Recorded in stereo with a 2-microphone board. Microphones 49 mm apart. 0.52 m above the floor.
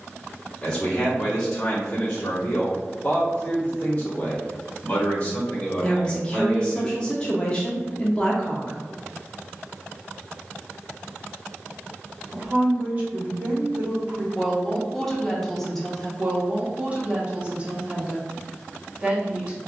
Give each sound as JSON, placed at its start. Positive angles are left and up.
{"t": 0.6, "sound": "a man speaking", "side_deg": 15, "distance_m": 1.2}
{"t": 5.8, "sound": "a woman speaking", "side_deg": 20, "distance_m": 0.6}
{"t": 12.3, "sound": "a woman speaking", "side_deg": -35, "distance_m": 1.4}
{"t": 14.3, "sound": "a woman speaking", "side_deg": 10, "distance_m": 0.8}
{"t": 16.2, "sound": "a woman speaking", "side_deg": -20, "distance_m": 1.1}